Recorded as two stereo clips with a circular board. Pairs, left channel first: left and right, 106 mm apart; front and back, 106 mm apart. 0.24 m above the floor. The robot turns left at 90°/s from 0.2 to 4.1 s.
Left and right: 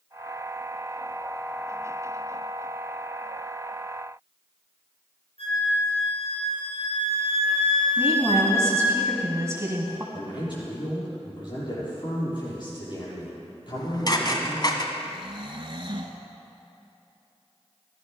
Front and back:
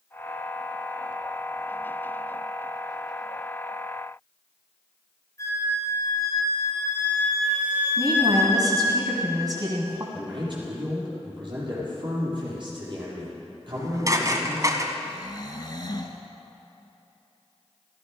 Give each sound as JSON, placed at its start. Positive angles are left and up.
{"t": 5.4, "sound": "a flute", "azimuth_deg": 65, "distance_m": 3.0}
{"t": 8.0, "sound": "a woman speaking", "azimuth_deg": -145, "distance_m": 1.6}
{"t": 10.1, "sound": "a man speaking", "azimuth_deg": 135, "distance_m": 6.5}
{"t": 13.7, "sound": "dishes clattering", "azimuth_deg": 130, "distance_m": 1.3}
{"t": 15.0, "sound": "snoring", "azimuth_deg": -50, "distance_m": 1.2}